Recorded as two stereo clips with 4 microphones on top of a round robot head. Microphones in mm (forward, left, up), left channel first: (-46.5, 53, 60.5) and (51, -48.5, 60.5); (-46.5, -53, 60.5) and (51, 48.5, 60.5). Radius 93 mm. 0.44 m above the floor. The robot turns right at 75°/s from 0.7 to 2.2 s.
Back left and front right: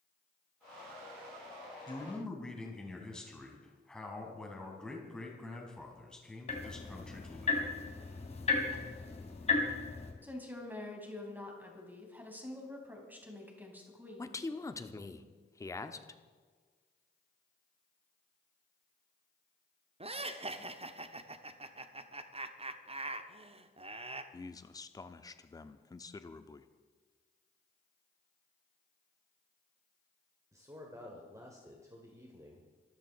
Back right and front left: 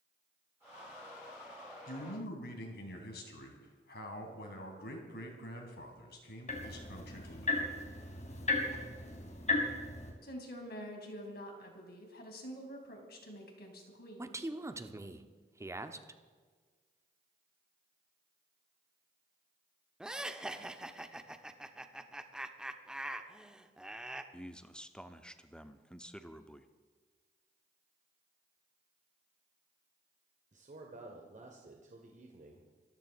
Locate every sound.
1.9 s a man speaking: 165° right, 3.5 m; by 7.5 s 140° right, 3.5 m
6.5 s ticking: straight behind, 3 m
10.2 s a woman speaking: 125° right, 3.5 m
14.2 s a man speaking: 95° left, 1.2 m
20.0 s laughter: 35° right, 1.2 m
24.3 s a man speaking: 150° left, 0.9 m
30.5 s a man speaking: 20° left, 2 m